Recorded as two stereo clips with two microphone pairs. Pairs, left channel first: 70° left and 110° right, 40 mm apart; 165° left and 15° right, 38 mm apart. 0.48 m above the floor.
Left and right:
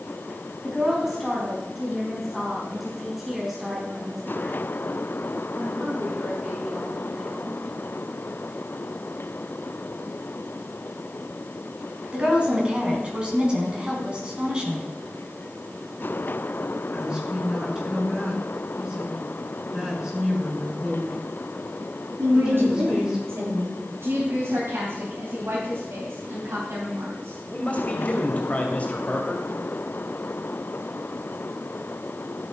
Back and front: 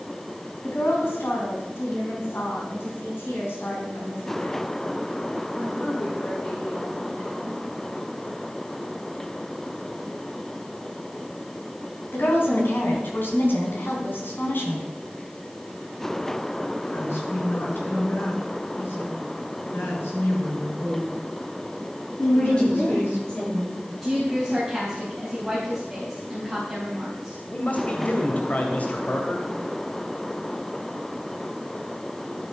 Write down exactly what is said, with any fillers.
The girl was startled to hear him sob and to see tears starting from his eyes. "I'm hungry for a baby." The girls in the carriage were smitten into helpless astonishment. "Where did you live?" said he. Jude grew sarcastic as he wiped his face and caught their remarks. "We must be humans," cried Mister Parker.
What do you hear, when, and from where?
0.6 s a woman speaking: 165° left, 4 m
5.5 s a woman speaking: 160° right, 4.5 m
12.1 s a woman speaking: 175° right, 3.5 m
16.9 s a woman speaking: 175° left, 6.5 m
22.2 s a woman speaking: 135° right, 6.5 m
24.0 s a woman speaking: 115° right, 3.5 m
27.5 s a man speaking: 120° left, 2.5 m